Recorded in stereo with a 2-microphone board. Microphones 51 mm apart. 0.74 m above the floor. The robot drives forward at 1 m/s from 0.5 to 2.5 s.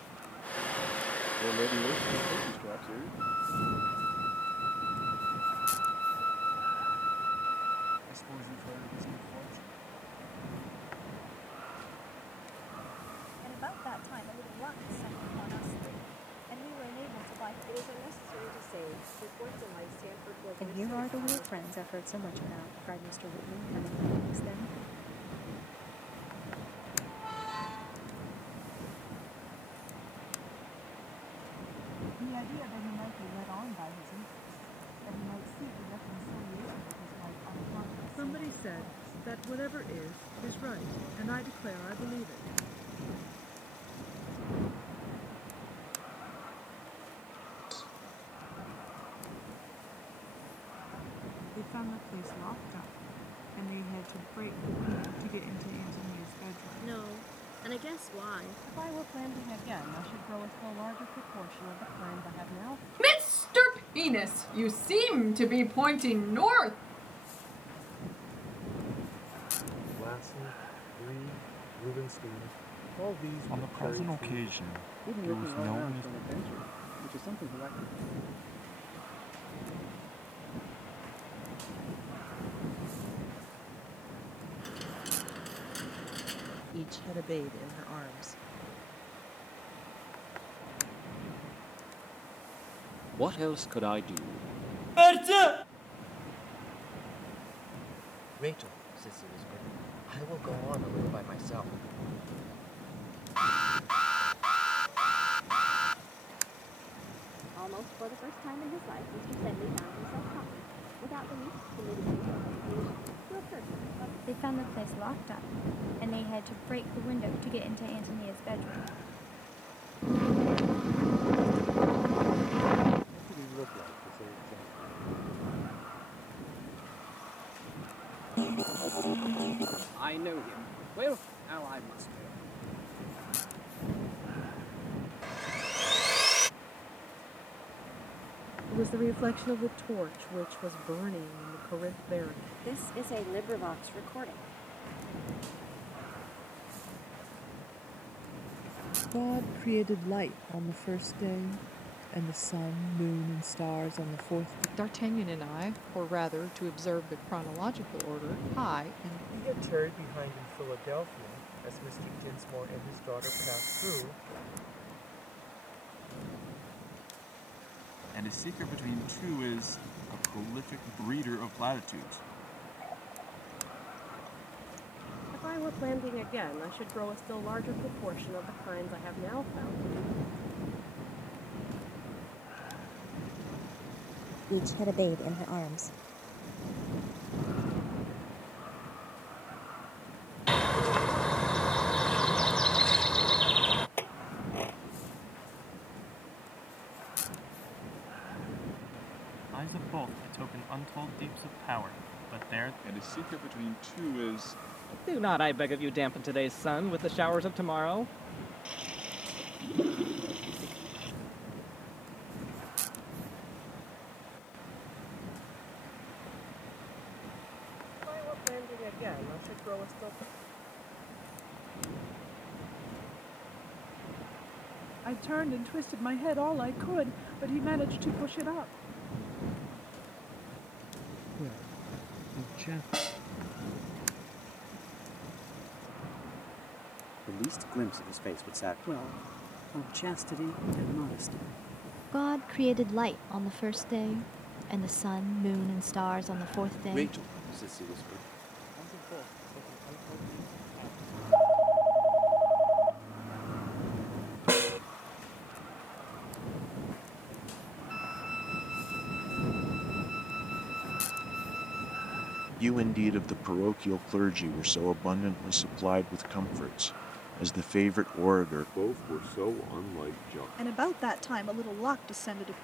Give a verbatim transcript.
Well, maybe those safety straps here. I suppose you've heard of this good fortune. And about that time, a little luck settled upon us three, and we were enabled to buy. It is unnecessary to say that once in my Stanford was. And here are the weird friends I've heard so much about, cried Mister Whitney, having introduced them. The idea that he might be led on by his interests, that he might seek a reconciliation with his wife on account of somebody said that whatever is, is right, and I declare I believe it. They found the place locked up, and they had to break the key to get into Antonia's bedroom. No. And I guess why? If I were planting again, I should grow into a larger proportion of the kind I have now. Mister Penis, you seem to be pointing north. Lastly, three Rubenstein. All these on the present occasion, there was no adventure, which is something that I could do. Each had a babe in her arms. What else could I do? Bertha! Rachel, Sissy whispered, I will go on a little by myself. Almost for the first time in his life, Mister Sedley found himself talking, without the least timidity or hesitation, to a person. They found the place locked up, and they had to break the window to get into Antonia's bedroom. What did he look like, to say exactly? I know him. Well, now I must know. It was the reflection of the torch which was burning in the Corinth barracks. This is a LibriVox recording. God created light on the first day, and the sun, moon, and stars on the fourth day. D'Artagnan and I, or rather, to observe the chronological order, I and... He had tarried behind in Philadelphia as Mister Dinsmore and his daughter passed through. And his secret between two is a prolific breeder of platitudes. If I were planting again, I should grow a still larger proportion of the kinds I have now found. Each had a babe in her arms. Eyes of both betoken untold deeps of power, but there... And his secret between two is... Do not, I beg of you, dampen today's sun with the showers of tomorrow. If I were planting again, I should grow a still... I turned and twisted my head all I could, but he managed to push it up. Well, oh, Jeff. The least glimpse of his face would satisfy. Well, of chastity and modesty. God created light on the first day, and the sun, moon, and stars on the fourth day. Rachel, Sissy whispered. You indeed of the parochial clergy were so abundantly supplied with comforts. As the favorite orator, both were so unlike John. And about that time, a little luck descended upon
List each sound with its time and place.
1.4 s a man speaking: centre (ahead or behind)
3.2 s a flute: 40° left (ahead or behind)
8.1 s a man speaking: 75° right (ahead or behind)
13.4 s a woman speaking: 50° left (ahead or behind)
17.7 s a woman speaking: 70° right (ahead or behind)
20.6 s a woman speaking: 45° left (ahead or behind)
27.1 s a squeak: 5° left (ahead or behind)
32.2 s a woman speaking: 80° right
38.2 s a woman speaking: 35° left (ahead or behind)
47.7 s a cowbell: centre (ahead or behind)
51.5 s a woman speaking: 65° left (ahead or behind)
56.8 s a woman speaking: 5° right (ahead or behind)
58.7 s a woman speaking: 15° right (ahead or behind)
63.0 s a shout: 15° right (ahead or behind)
70.0 s a man speaking: 65° left (ahead or behind)
73.5 s a man speaking: 40° right (ahead or behind)
75.1 s a man speaking: 20° right (ahead or behind)
84.6 s a dropped coin: centre (ahead or behind)
86.7 s a woman speaking: 10° right (ahead or behind)
93.2 s a man speaking: 15° right (ahead or behind)
95.0 s a scream: 5° right (ahead or behind)
98.4 s a man speaking: 15° right (ahead or behind)
103.4 s an alarm: 20° left (ahead or behind)
107.6 s a woman speaking: 35° right (ahead or behind)
114.3 s a woman speaking: 40° left (ahead or behind)
120.0 s snoring: 10° right (ahead or behind)
123.1 s a man speaking: 75° left (ahead or behind)
128.4 s an alarm: 50° left (ahead or behind)
129.9 s a man speaking: 55° right (ahead or behind)
135.2 s sawing: centre (ahead or behind)
138.7 s a woman speaking: 40° right (ahead or behind)
142.7 s a woman speaking: 40° left (ahead or behind)
149.1 s a woman speaking: 60° left (ahead or behind)
154.8 s a woman speaking: centre (ahead or behind)
159.3 s a woman speaking: 70° right (ahead or behind)
163.2 s a drill: 70° right (ahead or behind)
168.1 s a man speaking: 50° left (ahead or behind)
172.8 s a running tap: 65° left (ahead or behind)
175.3 s a woman speaking: 45° left (ahead or behind)
184.5 s a woman speaking: 80° left
190.5 s a bird: 15° left (ahead or behind)
194.0 s a clink: 45° left (ahead or behind)
199.5 s a man speaking: 35° right (ahead or behind)
202.8 s a man speaking: 10° left (ahead or behind)
205.1 s a man speaking: 5° right (ahead or behind)
208.7 s a toilet flushing: 20° right (ahead or behind)
217.9 s a woman speaking: 60° right (ahead or behind)
220.2 s a snare drum: 40° left (ahead or behind)
225.1 s a woman speaking: 40° right (ahead or behind)
231.4 s a man speaking: 25° right (ahead or behind)
232.9 s a snare drum: 10° right (ahead or behind)
237.3 s a man speaking: 60° left (ahead or behind)
238.9 s a man speaking: 60° left (ahead or behind)
242.1 s a woman speaking: 20° right (ahead or behind)
246.9 s a man speaking: centre (ahead or behind)
248.7 s a man speaking: 65° left (ahead or behind)
251.1 s a phone ringing: 80° right
254.5 s a snare drum: 55° right (ahead or behind)
257.9 s a flute: 10° right (ahead or behind)
262.6 s a man speaking: 15° right (ahead or behind)
268.8 s a man speaking: 55° left (ahead or behind)
270.6 s a woman speaking: 5° left (ahead or behind)